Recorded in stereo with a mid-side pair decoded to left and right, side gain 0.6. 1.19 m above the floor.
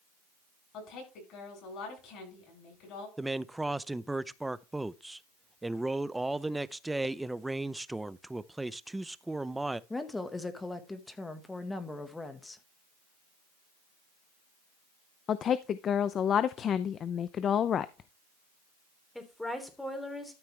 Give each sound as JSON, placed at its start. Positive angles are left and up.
{"t": 0.7, "sound": "a woman speaking", "azimuth_deg": 60, "distance_m": 9.5}
{"t": 3.2, "sound": "a man speaking", "azimuth_deg": -10, "distance_m": 0.7}
{"t": 9.9, "sound": "a woman speaking", "azimuth_deg": 15, "distance_m": 1.5}
{"t": 15.3, "sound": "a woman speaking", "azimuth_deg": 45, "distance_m": 0.6}
{"t": 19.1, "sound": "a woman speaking", "azimuth_deg": 5, "distance_m": 3.0}